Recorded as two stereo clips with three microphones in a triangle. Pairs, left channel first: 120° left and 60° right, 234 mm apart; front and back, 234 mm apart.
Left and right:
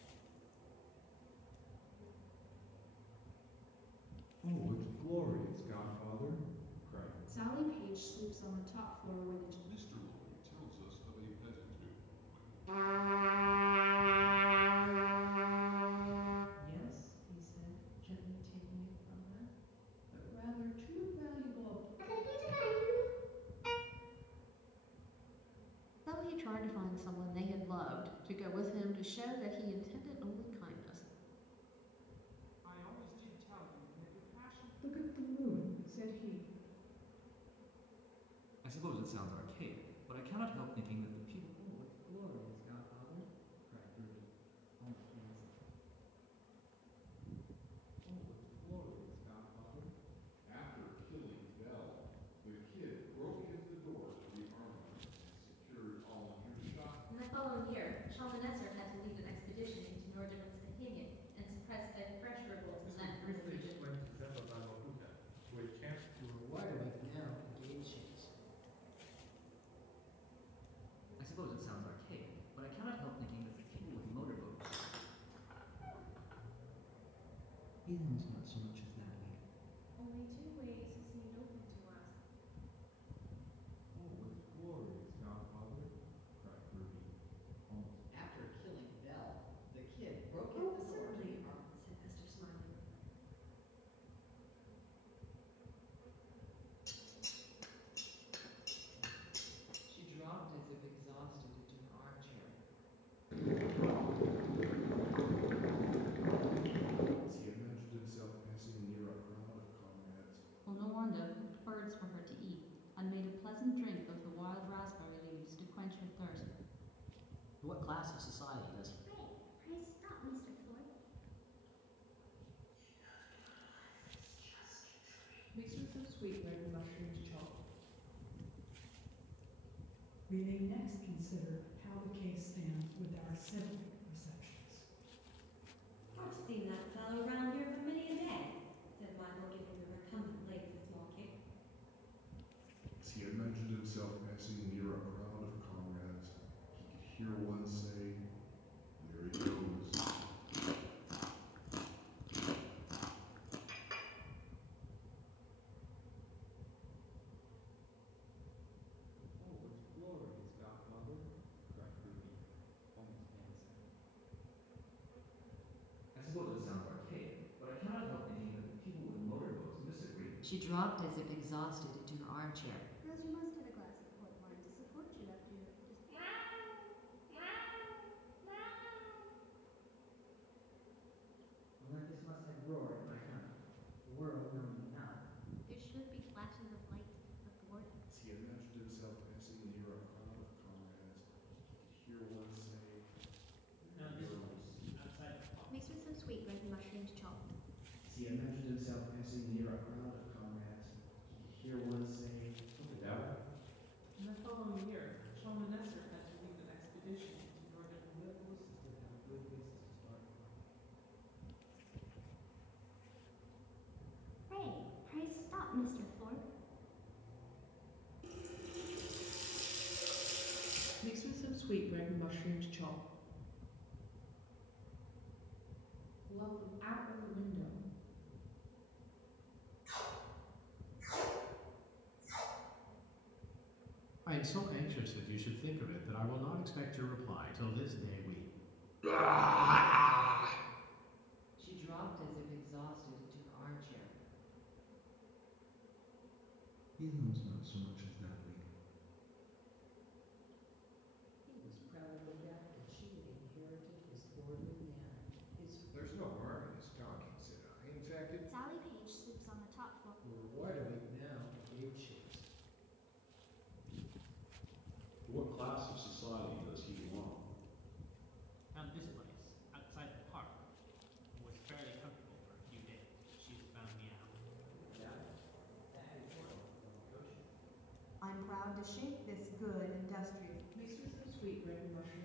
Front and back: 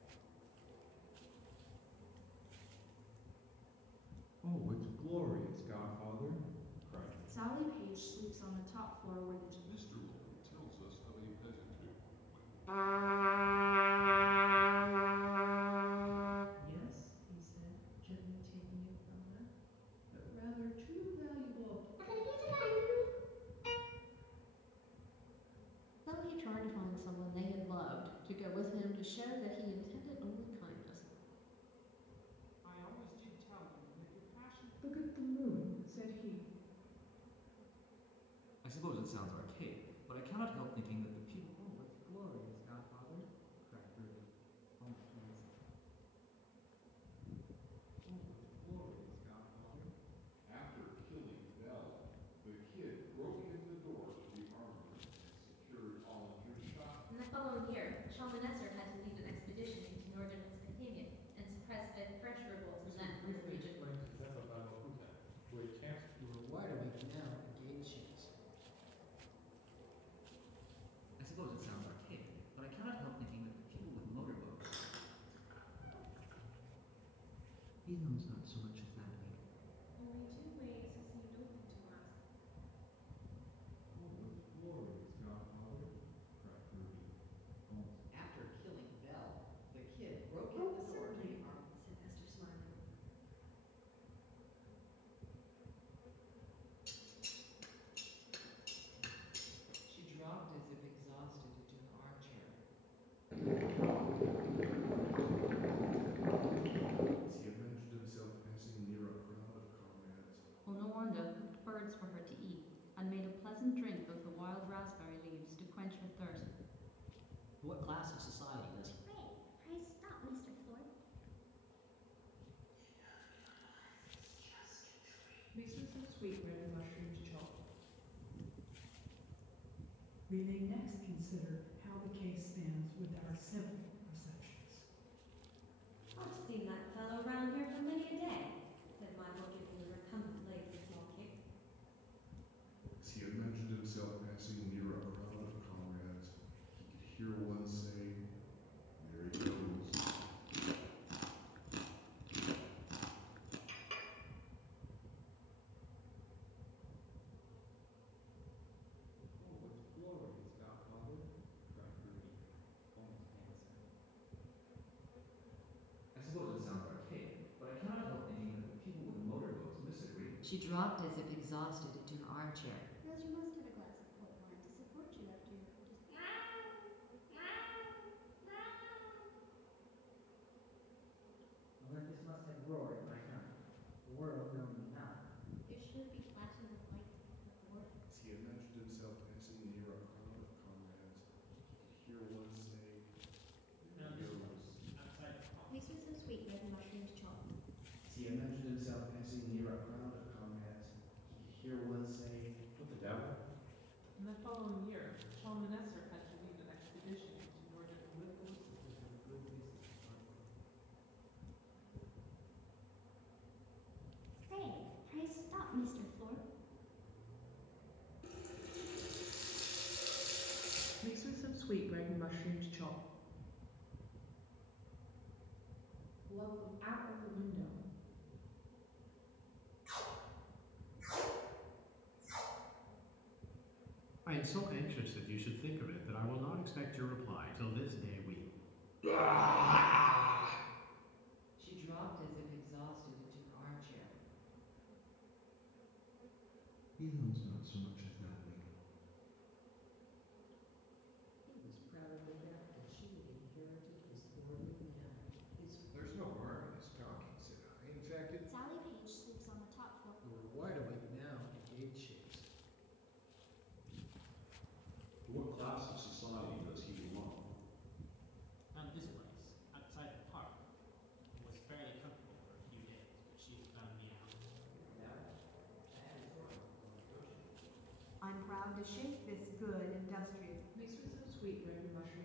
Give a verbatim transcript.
Oh, it's glorious, Godfather, cried he. Sally Page sleeps on the top floor where the... Mister Lloyd tells us of a peasant who... Yes, he said, gently taking it from her, but rather too valuable. Though he tried to find someone they had loved to go with him to show that he intended only kindness. I always did tell you that your passion... Look at the moon, said he. I suppose it sounds archaic, but I cannot help thinking that the people... Oh, it's glorious, Godfather, cried Gertie, almost dancing. Oh, it's glorious, Godfather. After killing Belle, the kid broke in the door to the armory and secured all in earshot. In the following year, Shalmaneser had to lead an expedition into northern Mesopotamia and suppress a fresh revolt in that region. Explain to them about Maputa, who had camped through a wide awake now engaged chance. I suppose it sounds archaic, but I cannot help thinking that the people with motorboats... He knows not so much as that, Nate. Only two ways seemed open to us. Oh, it's glorious, Godfather, cried Gertie, almost... After killing Belle, the kid broke in the door to the armory, said Esther, smiling. She dropped as if exhausted into an armchair. As he imagined himself passing near a crowd of comrades. Onawandah cooked birds for her to eat, and made a pleasant drink of the wild raspberry leaves to quench her thirst. What class of society does he... Pray, pray stop, Mister Floyd. Mixture of sweetbread and mushrooms chopped. We may next consider how the case stands with our civil receptions. I've seen that fellow around here for many a day, said Michael, giving the recumbent leg a small kick. As he imagined himself passing near a crowd of comrades, he could hear one say, "There he goes." Oh, it's glorious, Godfather, cried Gertie, almost dancing. I suppose it sounds archaic, but I cannot help thinking that the people with motorboats disagree. She dropped as if exhausted into her armchair. Rose, you must have a glass of port wine to support you after your... Olympus must have roared at my coming. The world knowing me not. There should be flashes of light aboard. As he imagined himself passing near a crowd of comrades, he could hear one say, "Now this place, outside the hall." Mixed with some sweetbread and mushrooms chopped. As he imagined himself passing near a crowd of comrades, he could hear one say, "What the devil?" In the following year, Shalmaneser had to lead an expedition into northern... Political assistant had a good basis to start from. Pray, pray stop, Mister Floyd. Mixed with some sweetbread and mushrooms chopped. Look out of the window. I am so anxious that you should think of it that I will not expect your reply till this day week. She dropped as if exhausted into her armchair. He knows not so much as that week. He was proud of the fact that she had inherited his orderly manner. His... There's no harm in his talking, said I. In fact, it... Sally Page sleeps on the top floor. You were wide awake now and gave chase. To what class of society does he belong? Found this place, outside the park. It was fairly comfortable for a few days, but she's found me out. Yeah? I'm proud to shake this good, industrious... Mixed with some sweetbread and mushrooms.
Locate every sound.
4.4 s a man speaking: 110° left, 1.3 m; by 7.2 s 85° left, 4 m
7.3 s a woman speaking: 110° left, 1.8 m
9.7 s a man speaking: 40° right, 1.4 m
12.7 s a trumpet: 75° right, 0.7 m
16.6 s a woman speaking: straight behind, 4 m
22.0 s singing: 130° left, 1.4 m
23.6 s a violin: 35° left, 0.6 m
26.1 s a woman speaking: 25° left, 1.3 m
32.6 s a woman speaking: 25° right, 1.7 m
34.8 s a woman speaking: 75° left, 2.5 m
38.6 s a man speaking: 35° right, 1.2 m
41.6 s a man speaking: 70° right, 1.4 m
48.0 s a man speaking: 175° left, 3 m
50.5 s a man speaking: 130° left, 4 m
57.1 s a woman speaking: 140° left, 4.5 m
62.8 s a man speaking: 65° right, 2.5 m
66.2 s a man speaking: 150° left, 1.5 m
71.2 s a man speaking: straight behind, 1.8 m
74.6 s a squeak: 155° right, 1.5 m
77.9 s a man speaking: 100° left, 1.5 m
80.0 s a woman speaking: 15° left, 2.5 m
84.0 s a man speaking: 5° right, 2.5 m
88.1 s a man speaking: 135° left, 4 m
90.5 s a woman speaking: 120° left, 4.5 m
96.9 s scissors: 45° left, 1.0 m
99.9 s a woman speaking: 125° right, 2.5 m
103.3 s boiling: 100° left, 1.2 m
107.2 s a man speaking: 80° left, 2 m
110.7 s a woman speaking: 80° left, 1.3 m
117.6 s a man speaking: 165° left, 1.2 m
119.1 s a woman speaking: 85° left, 2.0 m
122.8 s whispering: 145° left, 4.5 m
125.5 s a woman speaking: 125° right, 2.5 m
130.3 s a man speaking: 150° left, 3.5 m
136.2 s a woman speaking: 70° left, 4.5 m
143.0 s a man speaking: 15° right, 1.8 m
149.3 s chewing: 175° right, 0.6 m
153.7 s a clink: 125° right, 1.2 m
159.4 s a man speaking: 25° right, 3.5 m
166.2 s a man speaking: 85° left, 3 m
170.4 s a woman speaking: 60° left, 1.3 m
173.0 s a woman speaking: straight behind, 1.4 m
176.1 s a cat meowing: 5° left, 1.9 m
181.8 s a man speaking: 65° left, 4 m
185.7 s a woman speaking: 35° left, 1.6 m
188.1 s a man speaking: 135° left, 4 m
194.0 s a man speaking: 130° left, 3.5 m
195.7 s a woman speaking: 35° left, 1.4 m
198.0 s a man speaking: 85° left, 4 m
202.8 s a man speaking: 150° left, 4.5 m
204.2 s a woman speaking: 115° right, 2 m
208.1 s a man speaking: 90° left, 1.9 m
214.5 s a woman speaking: 165° right, 1.2 m
218.2 s a running tap: 15° right, 1.3 m
221.0 s a woman speaking: 75° left, 1.5 m
226.3 s a woman speaking: 125° left, 4 m
229.9 s tape being pulled: 95° left, 2.5 m
234.3 s a man speaking: 70° left, 1.2 m
239.0 s a scream: 35° left, 1.6 m
241.6 s a woman speaking: 55° left, 2.5 m
247.0 s a man speaking: 40° right, 1.9 m
251.5 s a woman speaking: 10° right, 3.5 m
255.9 s a man speaking: 150° left, 2.5 m
258.5 s a woman speaking: 20° left, 1.1 m
260.2 s a man speaking: 90° right, 1.5 m
265.3 s a man speaking: straight behind, 2.5 m
268.7 s a man speaking: 15° left, 1.1 m
274.8 s a man speaking: 140° left, 3.5 m
278.2 s a woman speaking: 70° left, 1.3 m
280.7 s a woman speaking: 140° left, 4.5 m